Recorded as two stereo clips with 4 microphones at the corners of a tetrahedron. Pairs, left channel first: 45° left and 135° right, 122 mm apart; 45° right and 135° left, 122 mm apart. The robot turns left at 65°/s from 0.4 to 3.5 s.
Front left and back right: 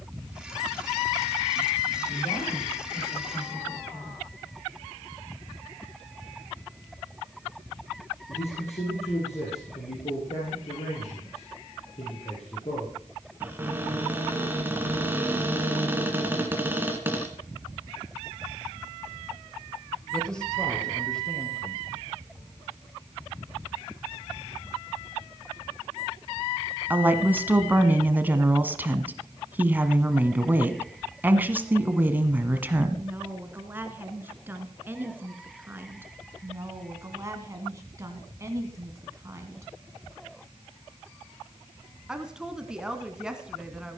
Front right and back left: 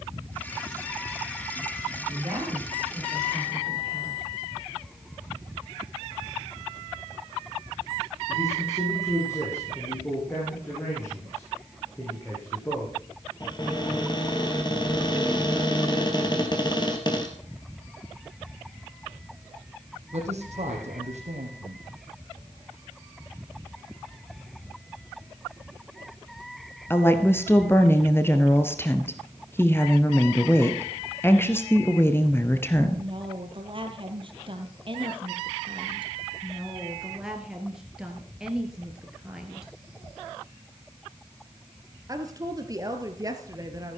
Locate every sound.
2.1 s a woman speaking: 100° left, 8.5 m; by 4.4 s 5° left, 8.5 m
8.3 s a man speaking: 20° left, 4.5 m
13.4 s a cupboard door: 70° right, 2 m
20.1 s a man speaking: 130° left, 3.5 m
26.9 s a woman speaking: 80° right, 1.1 m
33.0 s a woman speaking: 155° left, 1.6 m
36.4 s a woman speaking: 150° right, 1.5 m
42.1 s a woman speaking: 150° left, 1.3 m